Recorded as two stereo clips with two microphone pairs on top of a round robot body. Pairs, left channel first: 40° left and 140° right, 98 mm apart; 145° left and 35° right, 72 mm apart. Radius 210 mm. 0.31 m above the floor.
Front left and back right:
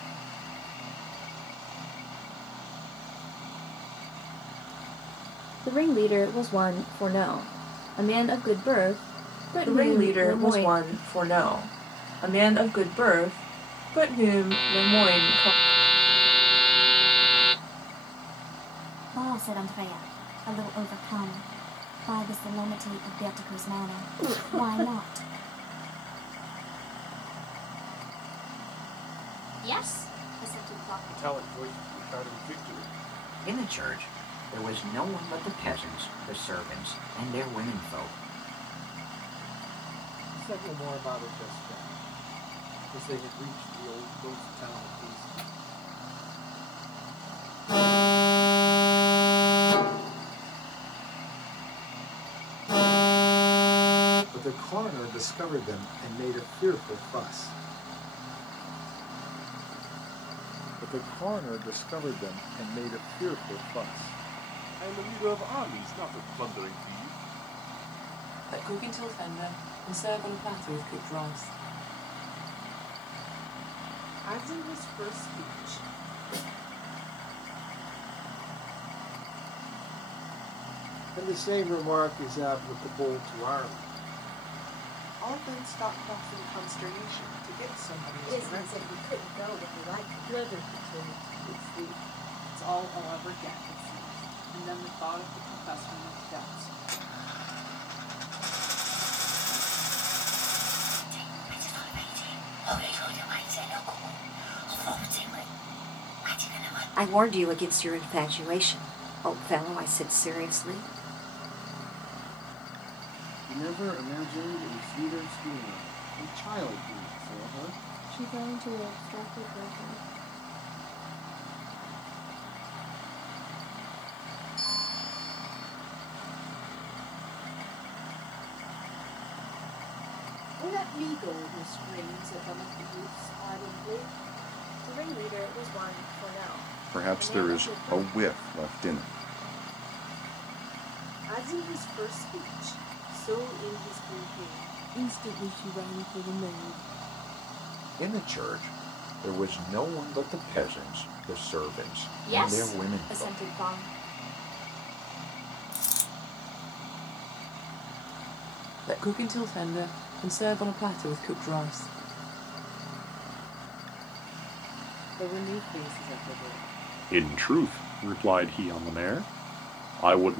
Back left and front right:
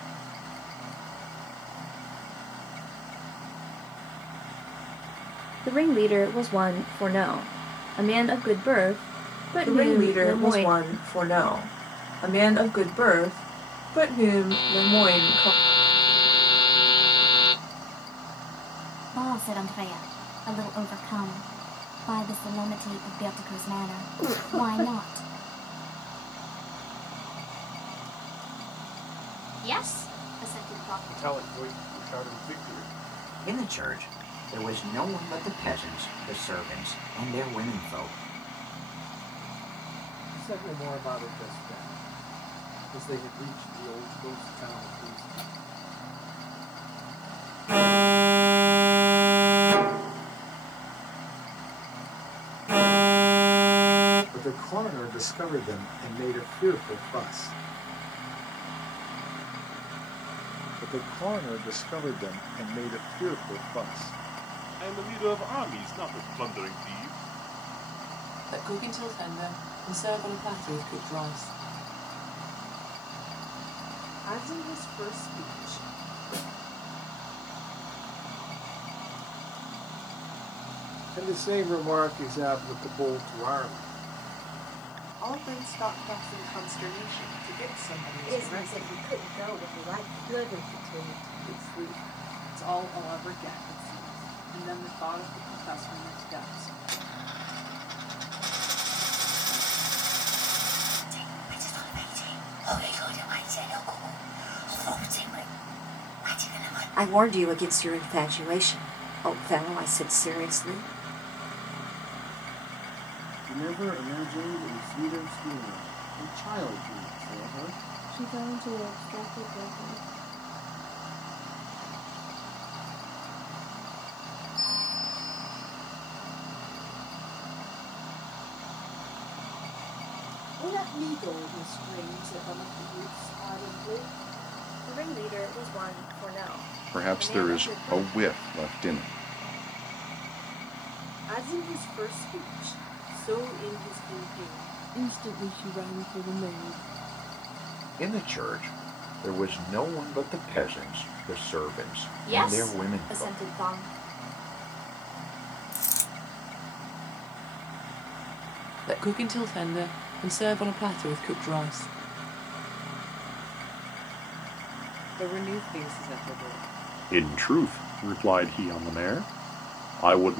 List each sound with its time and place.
5.7 s a woman speaking: 45° left, 1.1 m
9.7 s a woman speaking: 105° left, 2.5 m
14.5 s a buzzer: 125° left, 0.5 m
19.1 s a woman speaking: 165° right, 1.6 m
24.2 s a giggle: 175° left, 0.8 m
29.6 s a woman speaking: 65° left, 2 m
31.1 s a man speaking: 105° left, 2.5 m
33.5 s a man speaking: 70° right, 2.5 m
40.3 s a man speaking: 115° left, 2 m
45.4 s tearing paper: 125° left, 1.6 m
47.7 s an alarm: 15° left, 0.7 m
54.3 s a man speaking: 95° left, 3 m
60.8 s a man speaking: 80° left, 0.9 m
64.8 s a man speaking: 115° right, 1.0 m
68.5 s a woman speaking: 25° right, 2.5 m
74.2 s a woman speaking: 140° left, 2.0 m
76.3 s a snare drum: 95° left, 2.5 m
81.2 s a man speaking: 5° left, 1.6 m
85.2 s a woman speaking: 90° left, 3 m
88.3 s a woman speaking: straight ahead, 1.8 m
90.3 s a woman speaking: 15° right, 1.9 m
92.6 s a woman speaking: 105° left, 3 m
96.9 s a dropped coin: 20° right, 1.3 m
101.1 s whispering: 70° right, 1.7 m
107.0 s a woman speaking: 70° right, 1.7 m
113.5 s a man speaking: 40° right, 1.7 m
118.1 s a woman speaking: 30° right, 1.5 m
124.6 s a bell: 130° left, 2 m
130.6 s a woman speaking: 140° left, 2.5 m
134.9 s a woman speaking: 85° left, 2.5 m
136.9 s a man speaking: 105° right, 0.9 m
141.3 s a woman speaking: 95° right, 1.3 m
144.9 s a woman speaking: 5° left, 0.9 m
148.0 s a man speaking: 155° right, 1.2 m
152.3 s a woman speaking: 90° right, 1.6 m
155.7 s a dropped coin: 95° left, 0.6 m
158.9 s a woman speaking: 55° left, 1.2 m
165.2 s a woman speaking: 45° left, 1.4 m
167.1 s a man speaking: 160° left, 0.9 m